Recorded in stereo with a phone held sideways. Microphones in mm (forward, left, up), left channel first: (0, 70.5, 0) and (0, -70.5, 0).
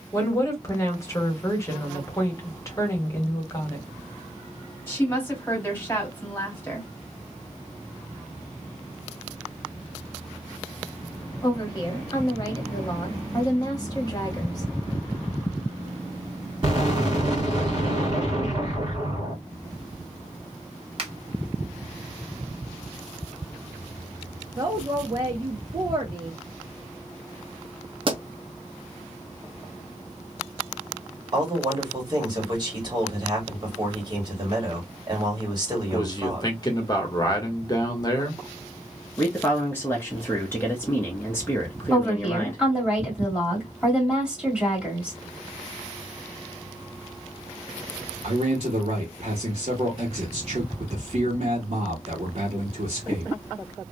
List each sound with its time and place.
0.1 s a woman speaking: 25° left (ahead or behind), 1.5 m
4.9 s a woman speaking: 15° left (ahead or behind), 2 m
11.4 s a woman speaking: 30° left (ahead or behind), 1.4 m
16.6 s an explosion: 35° right (ahead or behind), 2 m
21.0 s a finger snap: 45° right (ahead or behind), 1.0 m
24.6 s a woman speaking: 30° right (ahead or behind), 0.6 m
28.1 s a pop: 40° right (ahead or behind), 1.0 m
31.3 s a man speaking: 35° right (ahead or behind), 1.9 m
35.9 s a man speaking: 30° left (ahead or behind), 1.0 m
39.2 s a man speaking: 20° left (ahead or behind), 0.8 m
41.9 s a woman speaking: 5° right (ahead or behind), 1.9 m
48.2 s a man speaking: 50° right (ahead or behind), 1.2 m